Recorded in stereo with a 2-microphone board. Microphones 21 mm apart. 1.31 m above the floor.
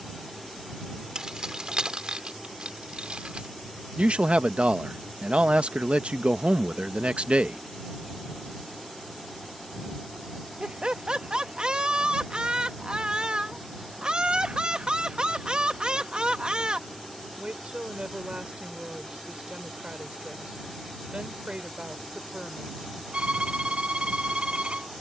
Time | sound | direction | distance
1.1 | keys jangling | 30° right (ahead or behind) | ?
4.0 | a man speaking | 65° right (ahead or behind) | ?
10.6 | laughter | 40° right (ahead or behind) | ?
17.4 | a woman speaking | 55° right (ahead or behind) | ?
23.1 | a violin | 65° right (ahead or behind) | ?